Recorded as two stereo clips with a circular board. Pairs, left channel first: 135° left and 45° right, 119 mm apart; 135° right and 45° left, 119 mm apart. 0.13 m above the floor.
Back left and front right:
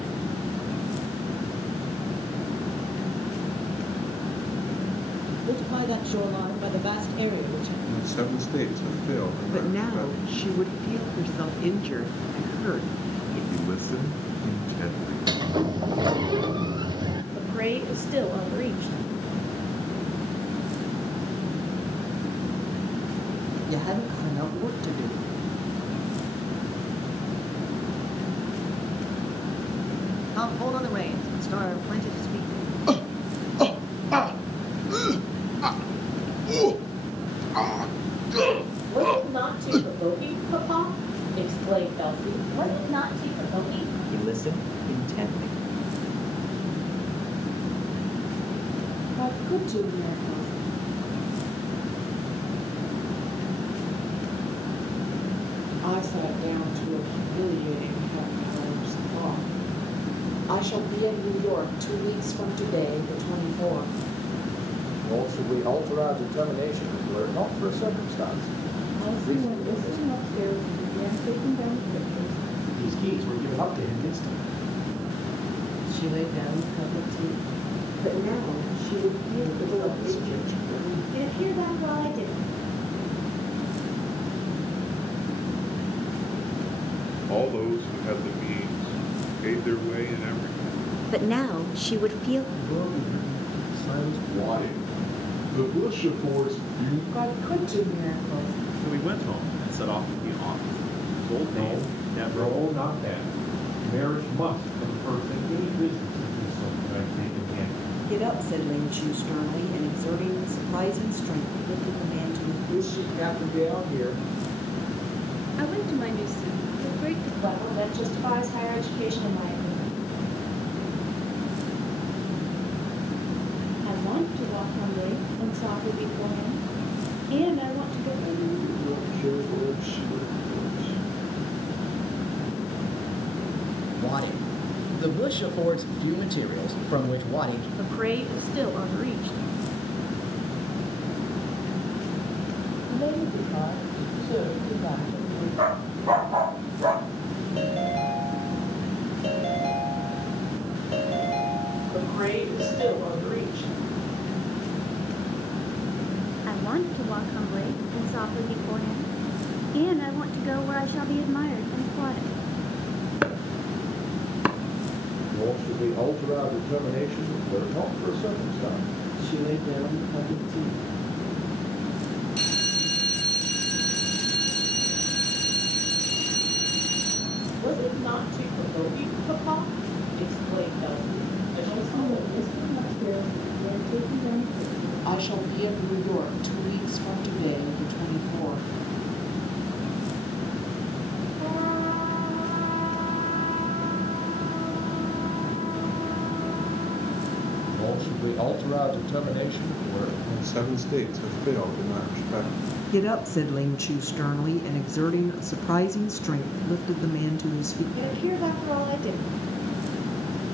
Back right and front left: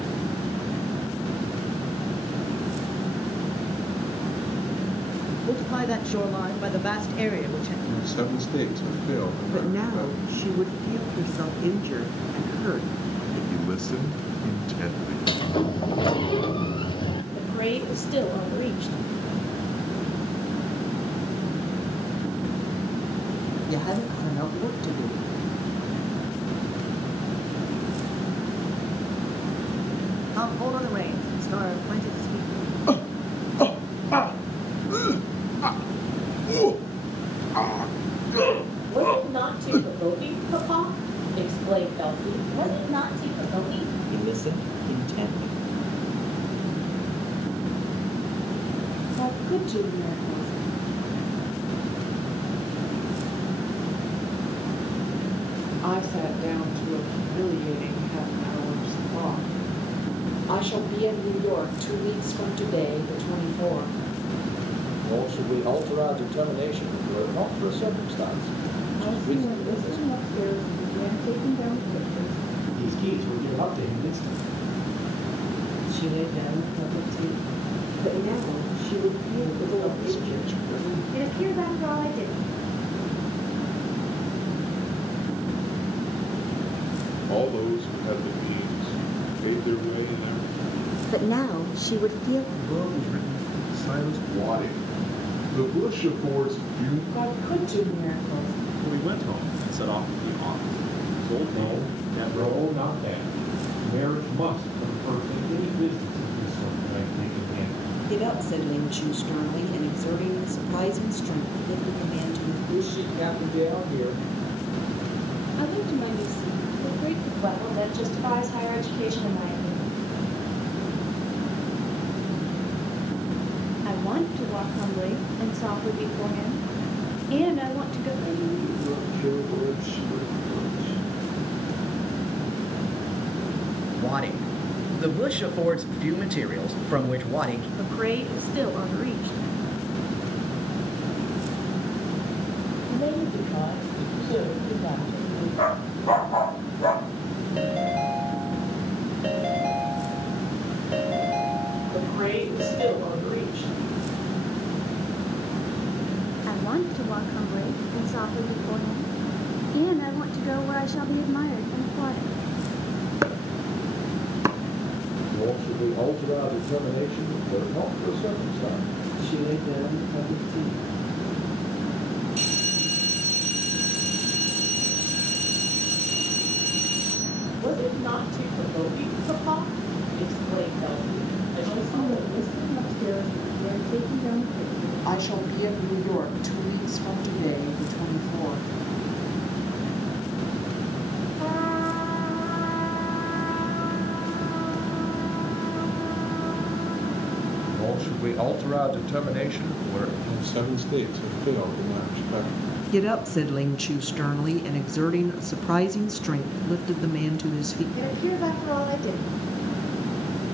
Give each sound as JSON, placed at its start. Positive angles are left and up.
{"t": 5.5, "sound": "a man speaking", "azimuth_deg": -55, "distance_m": 1.6}
{"t": 7.8, "sound": "a man speaking", "azimuth_deg": -170, "distance_m": 2.5}
{"t": 9.5, "sound": "a woman speaking", "azimuth_deg": 70, "distance_m": 1.3}
{"t": 13.5, "sound": "a man speaking", "azimuth_deg": 160, "distance_m": 1.7}
{"t": 15.3, "sound": "a sliding door", "azimuth_deg": -95, "distance_m": 0.5}
{"t": 17.4, "sound": "a woman speaking", "azimuth_deg": -115, "distance_m": 2.0}
{"t": 23.7, "sound": "a man speaking", "azimuth_deg": -90, "distance_m": 2.5}
{"t": 30.4, "sound": "a man speaking", "azimuth_deg": 60, "distance_m": 1.4}
{"t": 32.9, "sound": "a shout", "azimuth_deg": -125, "distance_m": 1.1}
{"t": 38.9, "sound": "a woman speaking", "azimuth_deg": 0, "distance_m": 6.0}
{"t": 42.5, "sound": "a woman speaking", "azimuth_deg": 5, "distance_m": 8.5}
{"t": 44.1, "sound": "a man speaking", "azimuth_deg": 25, "distance_m": 2.5}
{"t": 49.1, "sound": "a woman speaking", "azimuth_deg": -160, "distance_m": 4.0}
{"t": 55.8, "sound": "a woman speaking", "azimuth_deg": -35, "distance_m": 3.0}
{"t": 60.5, "sound": "a woman speaking", "azimuth_deg": -170, "distance_m": 3.5}
{"t": 65.0, "sound": "a man speaking", "azimuth_deg": 15, "distance_m": 3.5}
{"t": 69.0, "sound": "a woman speaking", "azimuth_deg": -105, "distance_m": 3.0}
{"t": 72.8, "sound": "a man speaking", "azimuth_deg": 30, "distance_m": 6.5}
{"t": 75.9, "sound": "a woman speaking", "azimuth_deg": 30, "distance_m": 7.5}
{"t": 78.0, "sound": "a woman speaking", "azimuth_deg": 10, "distance_m": 7.0}
{"t": 79.4, "sound": "a man speaking", "azimuth_deg": -105, "distance_m": 4.5}
{"t": 81.1, "sound": "a woman speaking", "azimuth_deg": -30, "distance_m": 2.5}
{"t": 87.3, "sound": "a man speaking", "azimuth_deg": -155, "distance_m": 2.0}
{"t": 91.1, "sound": "a woman speaking", "azimuth_deg": -135, "distance_m": 1.2}
{"t": 92.6, "sound": "a man speaking", "azimuth_deg": 140, "distance_m": 2.0}
{"t": 94.3, "sound": "a man speaking", "azimuth_deg": -5, "distance_m": 5.0}
{"t": 97.1, "sound": "a woman speaking", "azimuth_deg": -125, "distance_m": 6.0}
{"t": 98.8, "sound": "a man speaking", "azimuth_deg": 15, "distance_m": 1.7}
{"t": 101.5, "sound": "a man speaking", "azimuth_deg": 20, "distance_m": 4.5}
{"t": 108.1, "sound": "a woman speaking", "azimuth_deg": -115, "distance_m": 3.0}
{"t": 112.7, "sound": "a woman speaking", "azimuth_deg": 20, "distance_m": 7.0}
{"t": 115.6, "sound": "a woman speaking", "azimuth_deg": -125, "distance_m": 2.5}
{"t": 117.4, "sound": "a woman speaking", "azimuth_deg": -10, "distance_m": 7.0}
{"t": 123.8, "sound": "a woman speaking", "azimuth_deg": -45, "distance_m": 3.0}
{"t": 128.2, "sound": "a woman speaking", "azimuth_deg": -20, "distance_m": 7.0}
{"t": 134.0, "sound": "a man speaking", "azimuth_deg": 125, "distance_m": 1.9}
{"t": 137.8, "sound": "a woman speaking", "azimuth_deg": 0, "distance_m": 1.3}
{"t": 142.9, "sound": "a woman speaking", "azimuth_deg": -165, "distance_m": 5.5}
{"t": 145.6, "sound": "a dog barking", "azimuth_deg": -95, "distance_m": 3.0}
{"t": 147.6, "sound": "a ringtone", "azimuth_deg": -35, "distance_m": 2.5}
{"t": 151.9, "sound": "a woman speaking", "azimuth_deg": 10, "distance_m": 8.0}
{"t": 156.5, "sound": "a woman speaking", "azimuth_deg": -165, "distance_m": 1.3}
{"t": 163.2, "sound": "chopping", "azimuth_deg": 20, "distance_m": 1.1}
{"t": 165.3, "sound": "a man speaking", "azimuth_deg": -135, "distance_m": 2.5}
{"t": 169.2, "sound": "a woman speaking", "azimuth_deg": 15, "distance_m": 7.0}
{"t": 172.4, "sound": "a bell", "azimuth_deg": 55, "distance_m": 2.0}
{"t": 177.6, "sound": "a woman speaking", "azimuth_deg": -10, "distance_m": 6.5}
{"t": 181.6, "sound": "a woman speaking", "azimuth_deg": -40, "distance_m": 4.5}
{"t": 185.1, "sound": "a woman speaking", "azimuth_deg": 175, "distance_m": 3.0}
{"t": 191.4, "sound": "a trumpet", "azimuth_deg": -55, "distance_m": 4.5}
{"t": 197.7, "sound": "a man speaking", "azimuth_deg": 125, "distance_m": 1.9}
{"t": 200.2, "sound": "a man speaking", "azimuth_deg": 20, "distance_m": 2.5}
{"t": 202.9, "sound": "a woman speaking", "azimuth_deg": 145, "distance_m": 1.1}
{"t": 207.9, "sound": "a woman speaking", "azimuth_deg": -85, "distance_m": 3.5}